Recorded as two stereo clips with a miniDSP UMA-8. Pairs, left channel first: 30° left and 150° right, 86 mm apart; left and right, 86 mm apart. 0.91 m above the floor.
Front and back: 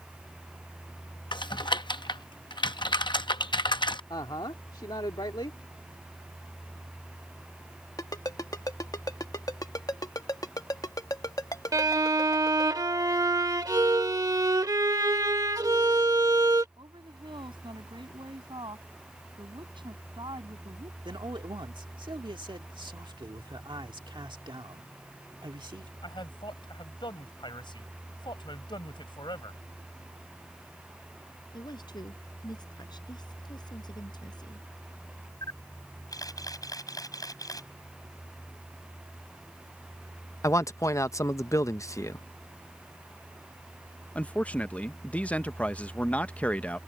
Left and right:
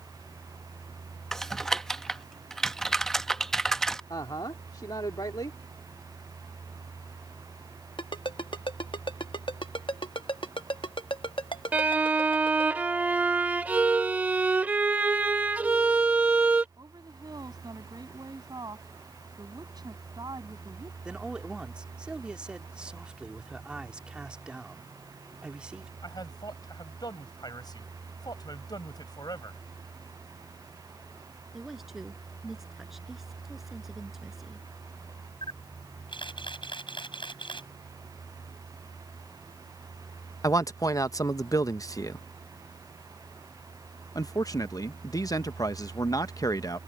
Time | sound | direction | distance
1.3 | typing on a keyboard | 5° left | ?
4.1 | a woman speaking | 55° left | ?
8.0 | a ringtone | 75° left | ?
11.7 | a violin | 155° right | ?
16.8 | a woman speaking | 130° right | ?
21.1 | a man speaking | 170° right | ?
26.0 | a man speaking | 50° left | ?
31.5 | a woman speaking | 5° right | ?
35.4 | a camera shutter | 75° left | ?
40.4 | a man speaking | 65° left | ?
44.1 | a man speaking | 95° left | ?